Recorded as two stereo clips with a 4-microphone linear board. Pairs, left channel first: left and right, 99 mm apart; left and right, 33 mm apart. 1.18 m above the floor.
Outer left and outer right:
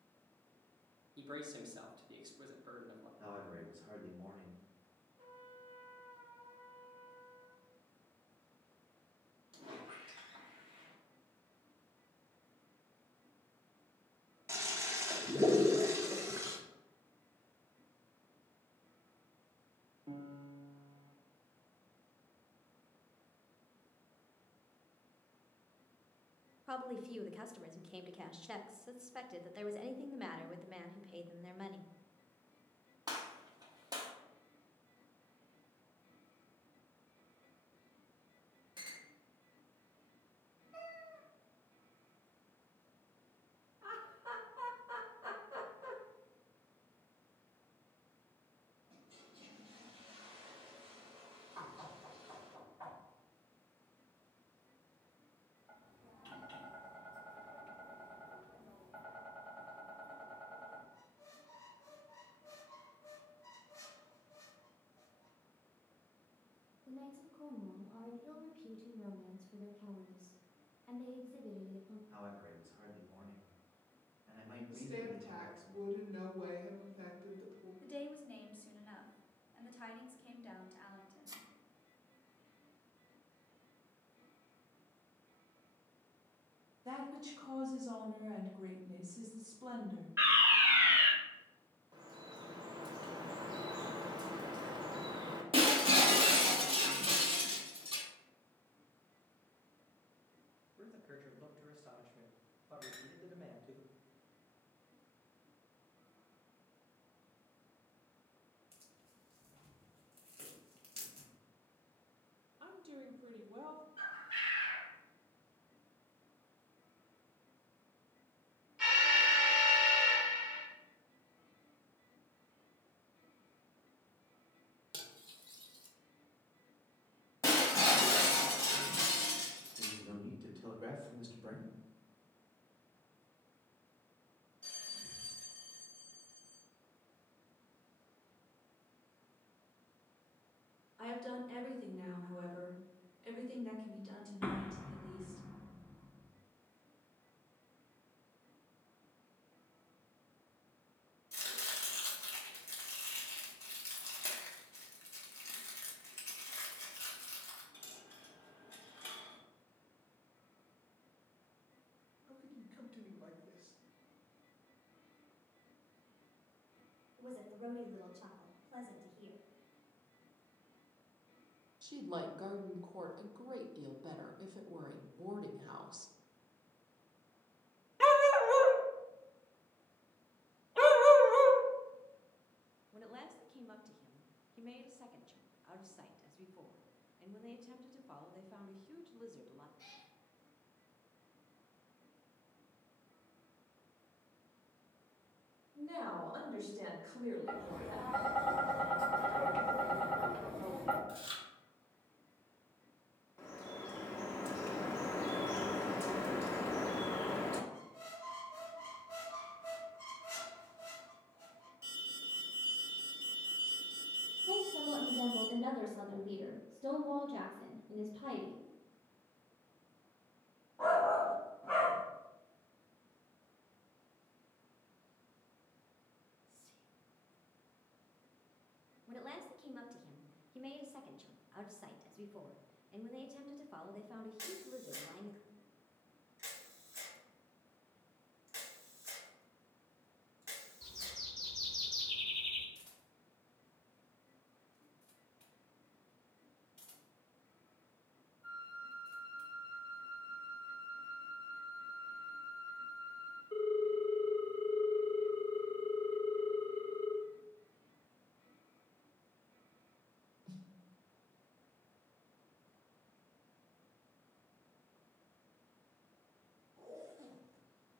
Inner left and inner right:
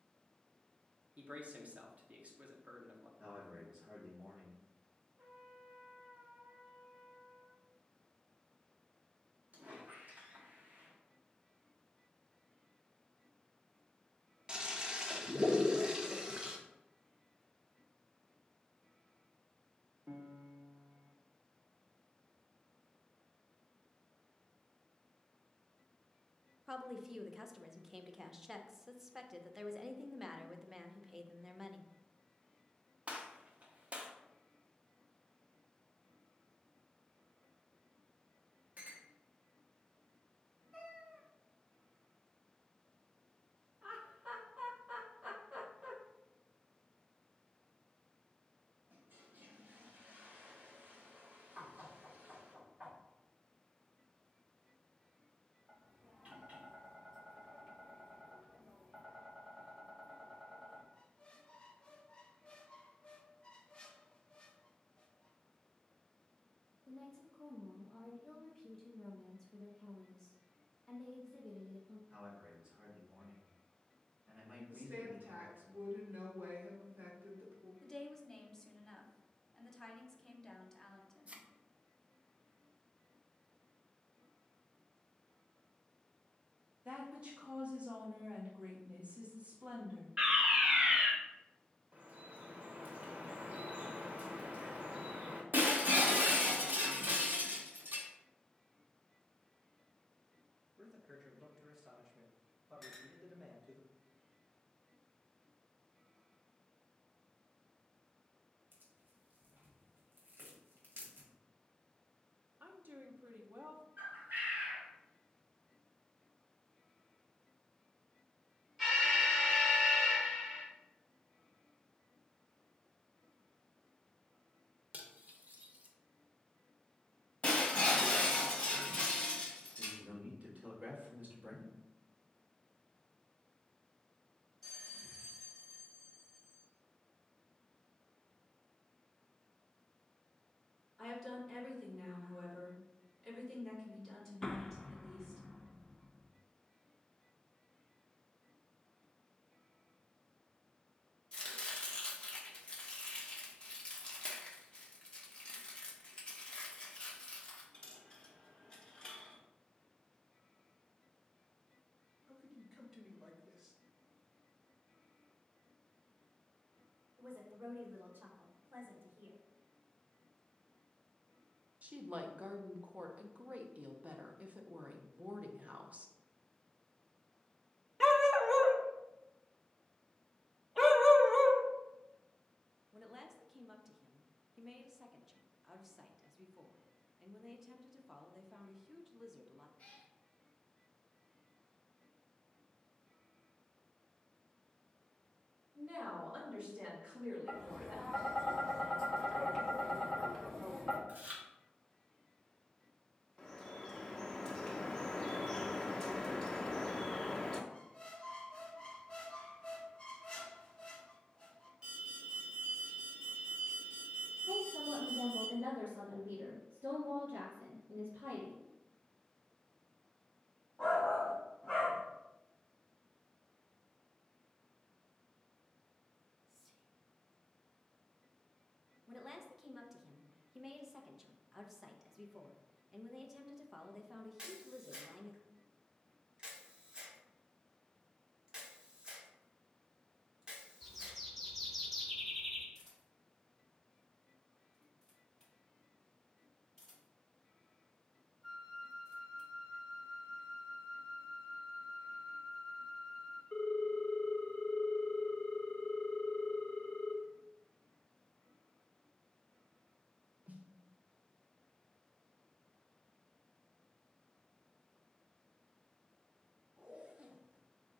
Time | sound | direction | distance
1.2 | a man speaking | 45° right (ahead or behind) | 0.9 m
3.2 | a man speaking | 15° right (ahead or behind) | 1.7 m
5.2 | a trumpet | 80° right | 1.4 m
9.5 | a squeak | 60° right (ahead or behind) | 1.8 m
14.5 | a toilet flushing | 25° right (ahead or behind) | 0.7 m
20.1 | a piano | 65° right (ahead or behind) | 0.7 m
26.7 | a woman speaking | 10° right (ahead or behind) | 0.5 m
33.1 | a gunshot | 40° right (ahead or behind) | 0.9 m
38.8 | a clink | 50° right (ahead or behind) | 1.0 m
40.7 | a cat meowing | 5° right (ahead or behind) | 2.5 m
43.8 | laughter | 30° right (ahead or behind) | 1.3 m
48.9 | a toilet flushing | 70° right (ahead or behind) | 1.5 m
51.5 | knocking | 40° right (ahead or behind) | 2.5 m
55.7 | tapping | 5° right (ahead or behind) | 1.6 m
60.9 | a squeak | 30° left (ahead or behind) | 0.5 m
66.9 | a woman speaking | 10° left (ahead or behind) | 0.7 m
72.1 | a man speaking | 20° right (ahead or behind) | 2 m
74.7 | a woman speaking | 70° right (ahead or behind) | 1.8 m
77.8 | a woman speaking | 15° left (ahead or behind) | 0.9 m
81.3 | a thud | 40° right (ahead or behind) | 0.5 m
86.8 | a woman speaking | 40° right (ahead or behind) | 2.0 m
90.2 | a fire alarm | 25° right (ahead or behind) | 1.0 m
91.9 | dripping | 50° right (ahead or behind) | 0.7 m
95.5 | breaking glass | 70° right (ahead or behind) | 1.0 m
100.8 | a man speaking | 5° right (ahead or behind) | 0.9 m
102.8 | a clink | centre (ahead or behind) | 0.9 m
108.7 | tearing paper | 80° right | 1.5 m
112.6 | a woman speaking | 65° right (ahead or behind) | 0.6 m
114.0 | a bird | 70° right (ahead or behind) | 2.5 m
118.8 | an alarm | 10° right (ahead or behind) | 1.9 m
124.9 | cutlery clinking | 50° right (ahead or behind) | 0.8 m
127.4 | breaking glass | 30° left (ahead or behind) | 1.8 m
129.8 | a man speaking | 50° right (ahead or behind) | 1.7 m
134.6 | a bell | 15° left (ahead or behind) | 1.3 m
141.0 | a woman speaking | 5° left (ahead or behind) | 2.5 m
144.4 | an explosion | 20° left (ahead or behind) | 0.5 m
151.3 | chopping | 30° left (ahead or behind) | 1.1 m
157.7 | a dropped coin | 25° left (ahead or behind) | 1.2 m
162.3 | a man speaking | 10° right (ahead or behind) | 1.3 m
167.2 | a woman speaking | 80° right | 1.2 m
171.8 | a woman speaking | 45° right (ahead or behind) | 0.6 m
178.0 | a dog barking | centre (ahead or behind) | 0.7 m
182.9 | a woman speaking | 10° right (ahead or behind) | 0.6 m
189.8 | a cat meowing | 40° left (ahead or behind) | 1.8 m
195.8 | a woman speaking | 35° right (ahead or behind) | 1.8 m
197.5 | tapping | 10° left (ahead or behind) | 1.2 m
201.1 | chewing | 55° right (ahead or behind) | 1.1 m
203.4 | dripping | 25° left (ahead or behind) | 0.7 m
207.7 | a squeak | 30° left (ahead or behind) | 1.2 m
211.8 | an alarm | 25° right (ahead or behind) | 1.7 m
214.5 | a woman speaking | 80° right | 1.8 m
220.8 | a shout | 15° left (ahead or behind) | 1.0 m
226.5 | whispering | 5° left (ahead or behind) | 0.7 m
229.1 | a woman speaking | 10° right (ahead or behind) | 0.8 m
234.4 | a camera shutter | 25° right (ahead or behind) | 1.3 m
240.8 | a bird | 10° left (ahead or behind) | 1.0 m
242.8 | a camera shutter | 10° left (ahead or behind) | 2.5 m
248.4 | a flute | 10° right (ahead or behind) | 1.6 m
253.5 | a ringtone | 45° left (ahead or behind) | 0.7 m
260.5 | a snare drum | 50° right (ahead or behind) | 0.7 m
266.8 | a zipper | 35° right (ahead or behind) | 0.6 m